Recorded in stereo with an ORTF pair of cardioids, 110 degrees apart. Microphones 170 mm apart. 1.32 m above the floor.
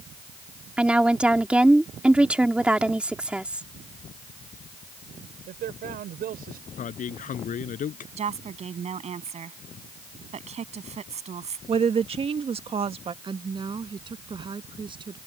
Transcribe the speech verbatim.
I now went down again and returned without any success. If they're found, they'll suspect being hungry, and I don't. Jasper gave no answer, but kicked a footstool. Whether the change was caused by. And now he took the high priesthood.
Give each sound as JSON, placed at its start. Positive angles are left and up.
{"t": 0.8, "sound": "a woman speaking", "azimuth_deg": -5}
{"t": 5.5, "sound": "a man speaking", "azimuth_deg": -65}
{"t": 6.8, "sound": "a man speaking", "azimuth_deg": 50}
{"t": 8.2, "sound": "a woman speaking", "azimuth_deg": -40}
{"t": 11.7, "sound": "a woman speaking", "azimuth_deg": -35}
{"t": 13.2, "sound": "a woman speaking", "azimuth_deg": -30}